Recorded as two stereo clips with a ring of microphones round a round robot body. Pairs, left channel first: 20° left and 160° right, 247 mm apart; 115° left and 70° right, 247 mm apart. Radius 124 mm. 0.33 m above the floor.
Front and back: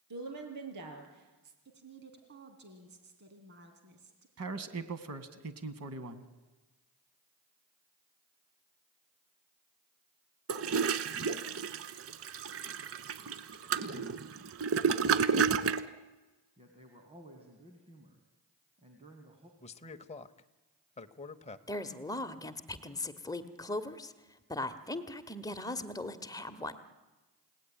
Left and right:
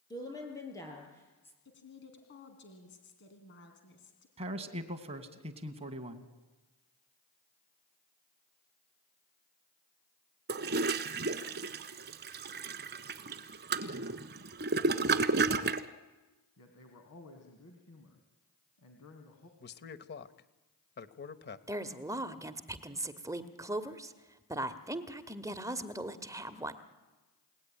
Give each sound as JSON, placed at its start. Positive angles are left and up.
{"t": 0.1, "sound": "a woman speaking", "azimuth_deg": -170, "distance_m": 7.0}
{"t": 1.6, "sound": "a woman speaking", "azimuth_deg": 155, "distance_m": 3.5}
{"t": 4.4, "sound": "a man speaking", "azimuth_deg": -135, "distance_m": 2.5}
{"t": 10.5, "sound": "a toilet flushing", "azimuth_deg": -120, "distance_m": 1.1}
{"t": 16.6, "sound": "a man speaking", "azimuth_deg": 135, "distance_m": 3.0}
{"t": 19.6, "sound": "a man speaking", "azimuth_deg": 80, "distance_m": 1.2}
{"t": 21.7, "sound": "a woman speaking", "azimuth_deg": -20, "distance_m": 1.3}